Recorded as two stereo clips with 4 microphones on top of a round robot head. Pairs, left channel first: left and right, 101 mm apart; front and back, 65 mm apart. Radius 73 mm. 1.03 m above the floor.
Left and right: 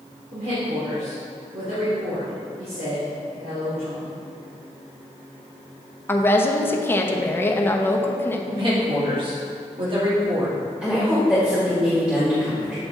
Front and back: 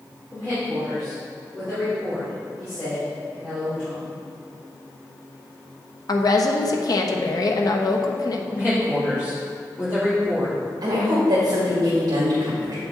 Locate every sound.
0.3 s a woman speaking: 80° right, 2.5 m
6.1 s a woman speaking: 20° left, 0.9 m
8.5 s a woman speaking: 55° right, 2.5 m
10.8 s a woman speaking: 175° right, 1.9 m